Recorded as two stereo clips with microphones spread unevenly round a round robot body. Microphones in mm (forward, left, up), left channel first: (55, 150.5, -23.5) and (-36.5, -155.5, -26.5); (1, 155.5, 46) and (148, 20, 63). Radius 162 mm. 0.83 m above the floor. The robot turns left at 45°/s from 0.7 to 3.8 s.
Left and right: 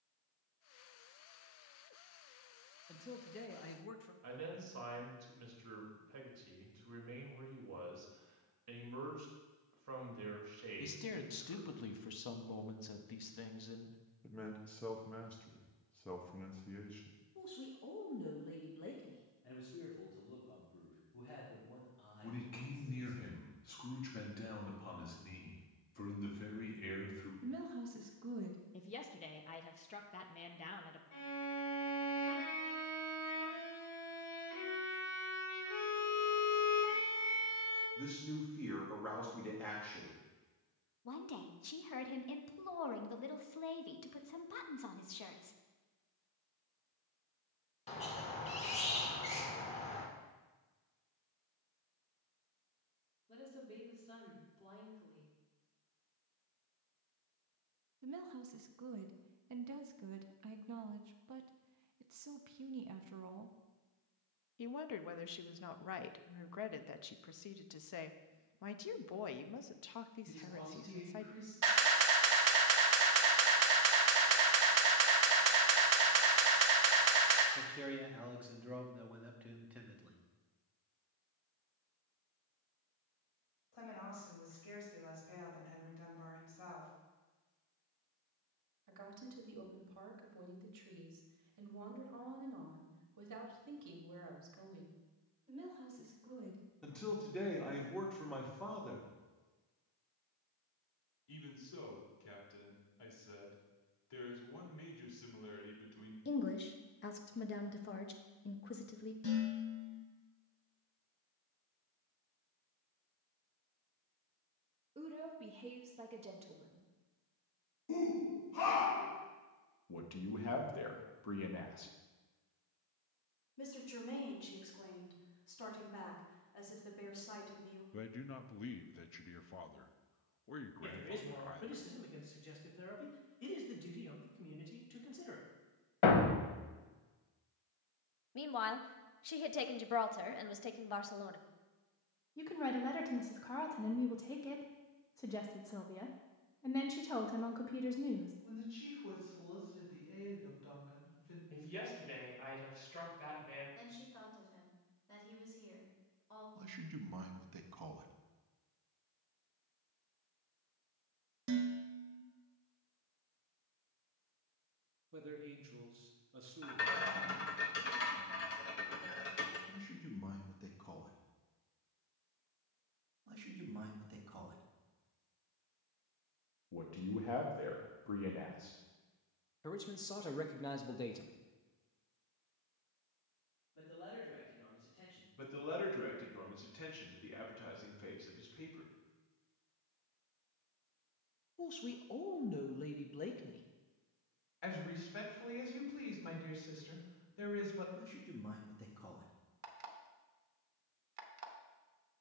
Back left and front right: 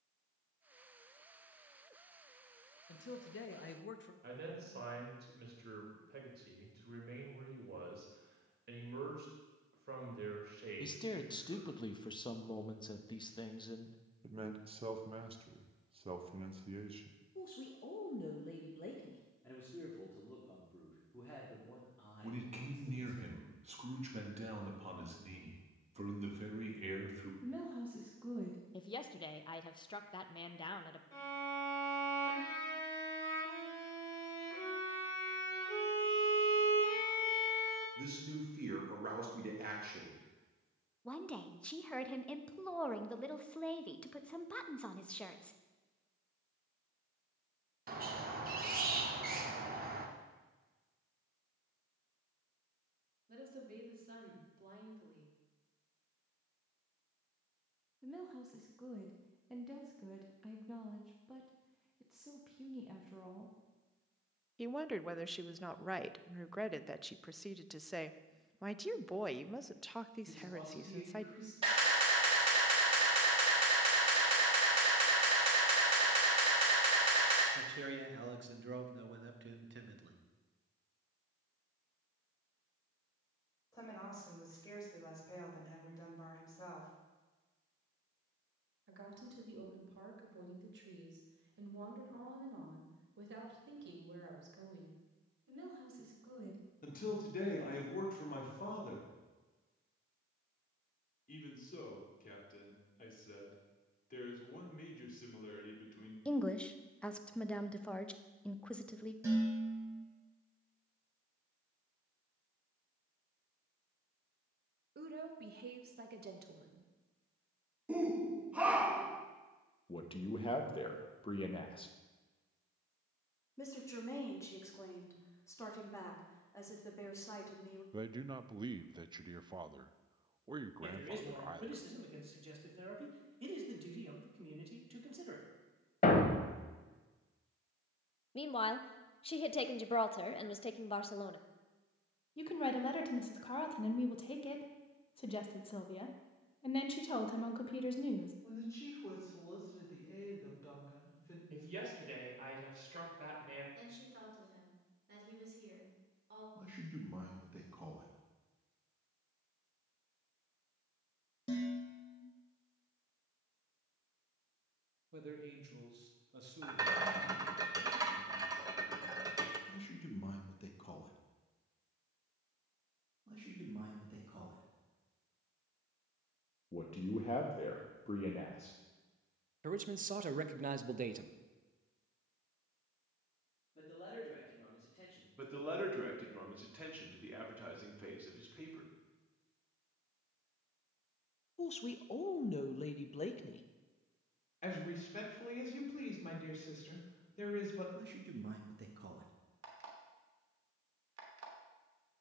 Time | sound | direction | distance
2.9 | a man speaking | 160° left | 0.7 m
4.2 | a man speaking | 75° right | 1.4 m
10.8 | a man speaking | 75° left | 0.8 m
14.2 | a man speaking | 10° right | 0.7 m
17.4 | a woman speaking | 110° left | 0.9 m
19.4 | a man speaking | 60° left | 1.6 m
22.2 | a man speaking | 15° left | 1.5 m
27.4 | a woman speaking | 125° right | 0.9 m
28.7 | a woman speaking | 120° left | 0.5 m
31.1 | a violin | 65° left | 3.5 m
38.0 | a man speaking | 10° right | 1.5 m
41.0 | a woman speaking | 55° left | 0.8 m
47.9 | a squeak | straight ahead | 1.0 m
53.3 | a woman speaking | straight ahead | 2 m
58.0 | a woman speaking | 135° right | 0.5 m
64.6 | a woman speaking | 50° left | 0.5 m
70.3 | a man speaking | 25° left | 4 m
71.6 | a camera shutter | 110° right | 1.1 m
77.5 | a man speaking | 20° right | 1.0 m
83.7 | a woman speaking | 65° left | 4 m
88.9 | a woman speaking | 75° right | 1.4 m
95.5 | a woman speaking | 35° right | 2.5 m
96.8 | a man speaking | 160° left | 1.1 m
101.3 | a man speaking | 90° left | 2 m
106.2 | a woman speaking | 65° left | 0.6 m
109.2 | dishes clattering | 35° left | 3.5 m
115.0 | a woman speaking | 45° right | 0.9 m
117.9 | a shout | 45° left | 0.8 m
119.9 | a man speaking | 90° left | 1.0 m
123.6 | a woman speaking | 65° left | 1.9 m
127.9 | a man speaking | 30° left | 0.5 m
130.8 | a man speaking | 20° left | 2 m
136.0 | a thud | 90° left | 1.0 m
138.3 | a woman speaking | 80° left | 0.6 m
142.4 | a woman speaking | 145° left | 0.7 m
148.4 | a woman speaking | 60° left | 3 m
151.5 | a woman speaking | 10° left | 3.5 m
153.8 | a woman speaking | 5° right | 3 m
156.6 | a man speaking | 125° right | 0.8 m
161.5 | dishes clattering | 155° right | 0.8 m
165.1 | a man speaking | 65° right | 1.1 m
166.6 | a rattle | 30° left | 0.8 m
169.7 | a man speaking | 145° left | 0.8 m
173.3 | a man speaking | 115° right | 1.3 m
176.7 | a man speaking | 80° left | 0.9 m
179.6 | a man speaking | straight ahead | 0.6 m
183.8 | a man speaking | 85° left | 2.5 m
185.4 | a man speaking | 40° left | 2 m
191.6 | a woman speaking | 125° left | 0.5 m
194.6 | a woman speaking | 85° left | 2 m
197.9 | a man speaking | 10° right | 0.8 m
199.6 | an alarm clock | 70° right | 0.9 m